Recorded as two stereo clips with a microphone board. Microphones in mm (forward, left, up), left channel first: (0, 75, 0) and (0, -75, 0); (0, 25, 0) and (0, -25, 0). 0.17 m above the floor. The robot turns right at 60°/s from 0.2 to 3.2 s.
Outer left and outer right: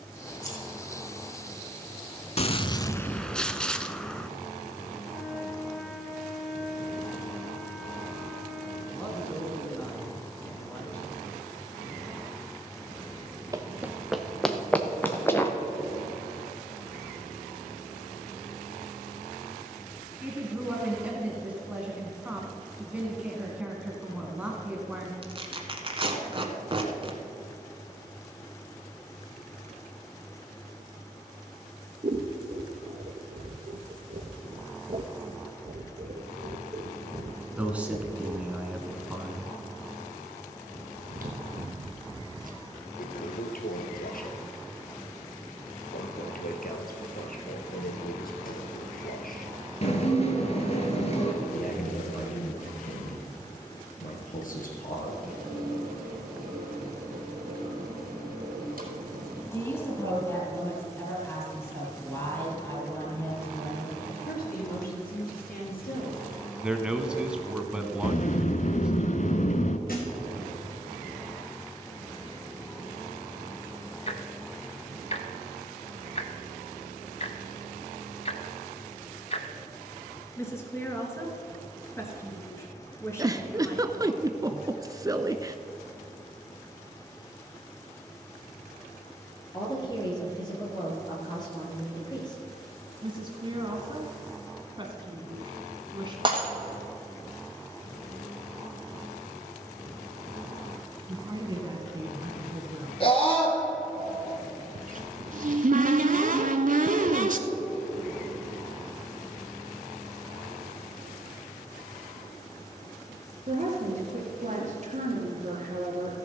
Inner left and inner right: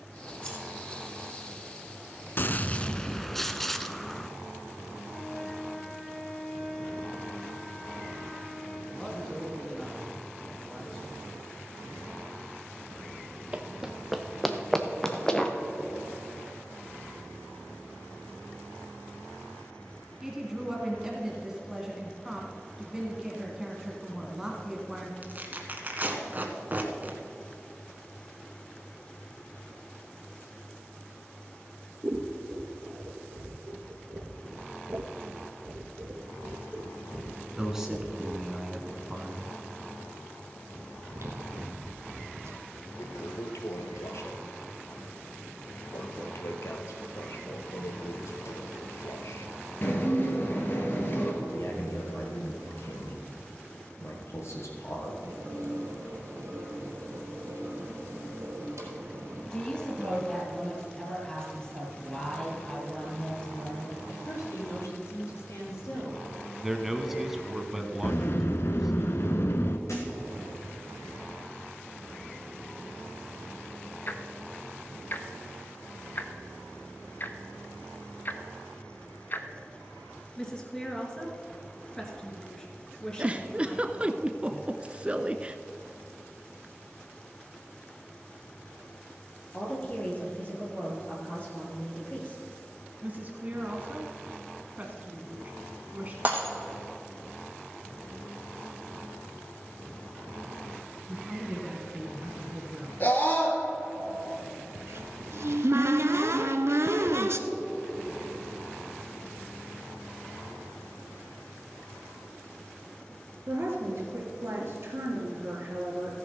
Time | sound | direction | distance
0.4 | scissors | 20° left (ahead or behind) | 3 m
2.4 | a gunshot | 125° left | 0.6 m
5.1 | a flute | centre (ahead or behind) | 1.1 m
8.9 | a man speaking | 10° left (ahead or behind) | 1.6 m
13.5 | running footsteps | 25° right (ahead or behind) | 0.7 m
20.2 | a woman speaking | 10° right (ahead or behind) | 1.6 m
25.2 | tearing paper | 35° right (ahead or behind) | 1.5 m
32.0 | scissors | 50° right (ahead or behind) | 1.5 m
37.6 | a man speaking | 10° right (ahead or behind) | 1.9 m
41.0 | chewing | 65° right (ahead or behind) | 1.5 m
43.0 | a toilet flushing | 75° left (ahead or behind) | 1.1 m
49.8 | dishes clattering | 45° left (ahead or behind) | 1.9 m
51.4 | a man speaking | 65° left (ahead or behind) | 3 m
55.2 | dishes clattering | 70° right (ahead or behind) | 3.5 m
59.5 | a woman speaking | 20° left (ahead or behind) | 4 m
64.1 | a woman speaking | 70° left (ahead or behind) | 4 m
66.6 | a man speaking | 5° right (ahead or behind) | 1.1 m
68.0 | a sliding door | 55° left (ahead or behind) | 0.6 m
69.9 | a thud | 75° left (ahead or behind) | 3 m
74.1 | ticking | 40° left (ahead or behind) | 0.7 m
80.4 | a woman speaking | 20° left (ahead or behind) | 2.5 m
83.2 | a giggle | 25° right (ahead or behind) | 0.6 m
89.5 | a woman speaking | 30° left (ahead or behind) | 3.5 m
93.0 | a woman speaking | 30° right (ahead or behind) | 1.2 m
96.2 | breaking glass | 30° right (ahead or behind) | 3 m
101.1 | a man speaking | 25° right (ahead or behind) | 1.5 m
103.0 | a scream | 35° left (ahead or behind) | 3 m
104.8 | a cupboard door | 60° right (ahead or behind) | 0.7 m
113.5 | a woman speaking | 50° right (ahead or behind) | 3 m